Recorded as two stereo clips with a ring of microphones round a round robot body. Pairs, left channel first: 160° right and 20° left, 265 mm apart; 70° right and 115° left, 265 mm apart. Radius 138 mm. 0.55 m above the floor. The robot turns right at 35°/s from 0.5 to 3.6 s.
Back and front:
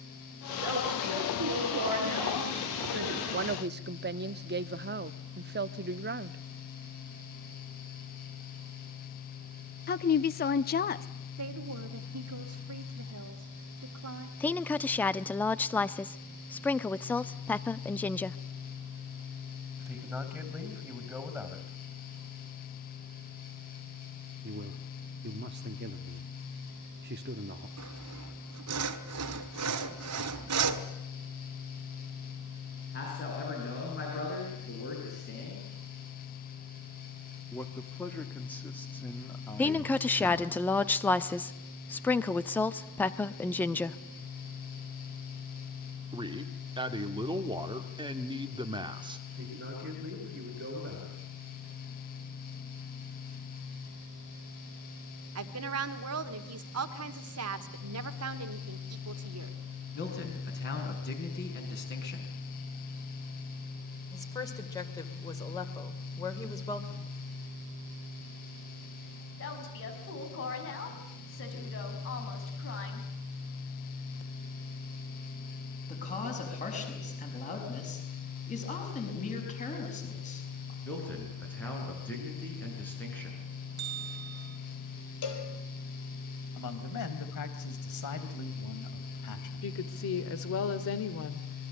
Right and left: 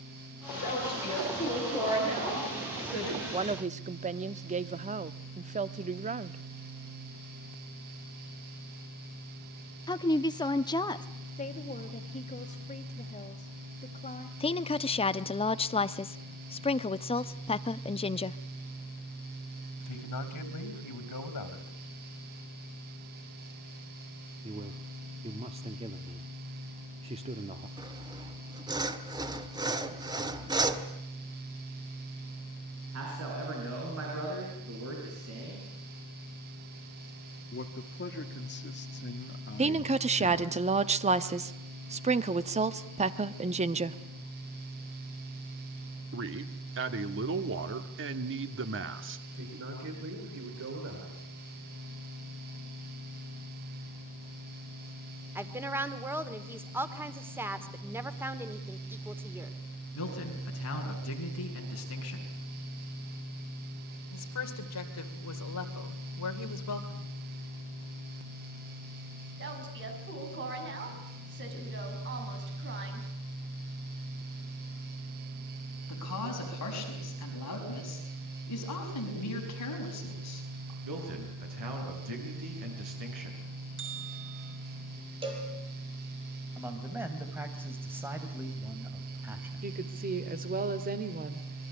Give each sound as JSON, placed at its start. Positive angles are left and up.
{"t": 0.6, "sound": "a woman speaking", "azimuth_deg": -10, "distance_m": 10.0}
{"t": 3.3, "sound": "a woman speaking", "azimuth_deg": 45, "distance_m": 0.8}
{"t": 9.9, "sound": "a woman speaking", "azimuth_deg": -135, "distance_m": 0.8}
{"t": 11.4, "sound": "a woman speaking", "azimuth_deg": -5, "distance_m": 1.7}
{"t": 14.4, "sound": "a woman speaking", "azimuth_deg": -85, "distance_m": 0.6}
{"t": 19.8, "sound": "a man speaking", "azimuth_deg": -65, "distance_m": 3.5}
{"t": 24.4, "sound": "a man speaking", "azimuth_deg": 55, "distance_m": 1.2}
{"t": 27.8, "sound": "sawing", "azimuth_deg": 40, "distance_m": 1.5}
{"t": 32.9, "sound": "a man speaking", "azimuth_deg": 150, "distance_m": 6.5}
{"t": 37.5, "sound": "a man speaking", "azimuth_deg": -75, "distance_m": 1.4}
{"t": 39.6, "sound": "a woman speaking", "azimuth_deg": 130, "distance_m": 0.9}
{"t": 46.1, "sound": "a man speaking", "azimuth_deg": 90, "distance_m": 1.7}
{"t": 49.3, "sound": "a man speaking", "azimuth_deg": 75, "distance_m": 9.0}
{"t": 55.4, "sound": "a woman speaking", "azimuth_deg": 30, "distance_m": 1.8}
{"t": 60.0, "sound": "a man speaking", "azimuth_deg": -105, "distance_m": 5.5}
{"t": 64.1, "sound": "a woman speaking", "azimuth_deg": -80, "distance_m": 2.5}
{"t": 69.4, "sound": "a woman speaking", "azimuth_deg": 160, "distance_m": 5.5}
{"t": 75.9, "sound": "a woman speaking", "azimuth_deg": -95, "distance_m": 5.5}
{"t": 80.8, "sound": "a man speaking", "azimuth_deg": 120, "distance_m": 7.5}
{"t": 83.8, "sound": "a bell", "azimuth_deg": 70, "distance_m": 2.5}
{"t": 85.2, "sound": "a cowbell", "azimuth_deg": -175, "distance_m": 4.0}
{"t": 86.5, "sound": "a man speaking", "azimuth_deg": -165, "distance_m": 3.0}
{"t": 89.6, "sound": "a woman speaking", "azimuth_deg": 170, "distance_m": 1.9}